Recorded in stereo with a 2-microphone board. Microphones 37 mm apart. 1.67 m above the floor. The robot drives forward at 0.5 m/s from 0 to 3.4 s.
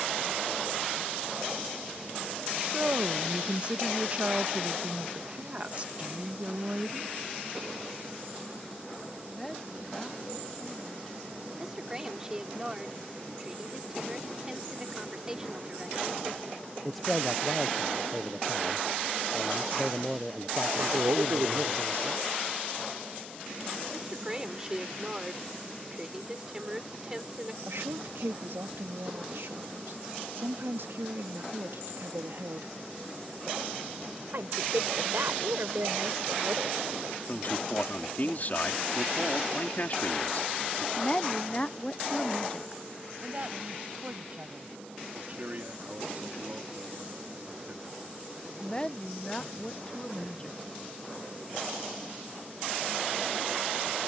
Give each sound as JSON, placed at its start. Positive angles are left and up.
{"t": 2.5, "sound": "a woman speaking", "side_deg": -45}
{"t": 9.3, "sound": "a woman speaking", "side_deg": 10}
{"t": 11.6, "sound": "a woman speaking", "side_deg": -15}
{"t": 16.9, "sound": "a man speaking", "side_deg": 5}
{"t": 20.8, "sound": "a man speaking", "side_deg": -85}
{"t": 23.9, "sound": "a woman speaking", "side_deg": -15}
{"t": 27.6, "sound": "a woman speaking", "side_deg": -75}
{"t": 34.3, "sound": "a woman speaking", "side_deg": -70}
{"t": 37.3, "sound": "a man speaking", "side_deg": 45}
{"t": 41.0, "sound": "a woman speaking", "side_deg": 25}
{"t": 43.2, "sound": "a woman speaking", "side_deg": -35}
{"t": 45.1, "sound": "a man speaking", "side_deg": -45}
{"t": 48.6, "sound": "a woman speaking", "side_deg": 25}